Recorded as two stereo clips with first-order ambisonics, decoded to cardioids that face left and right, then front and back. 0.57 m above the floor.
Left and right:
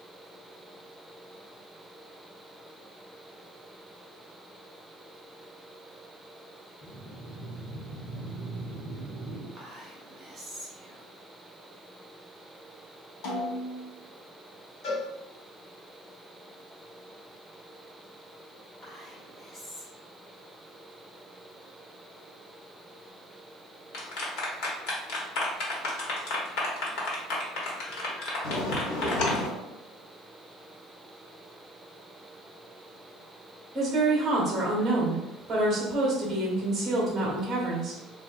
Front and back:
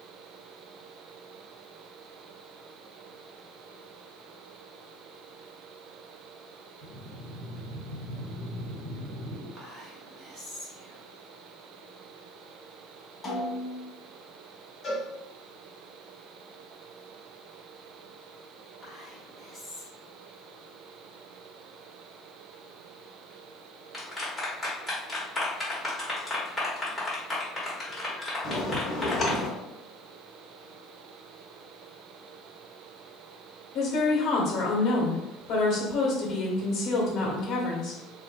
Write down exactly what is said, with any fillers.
His very haunts are unknown, but are supposed to be in concealed mountain caverns.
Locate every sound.
6.8 s breathing: 90° left, 1.1 m
9.6 s whispering: 135° right, 1.3 m
13.2 s a snare drum: 75° left, 1.3 m
14.8 s a cowbell: 70° left, 1.8 m
18.8 s whispering: 125° left, 1.3 m
23.9 s a clap: 90° left, 1.2 m
28.4 s a bell: 85° left, 1.3 m
33.8 s a woman speaking: 25° right, 0.9 m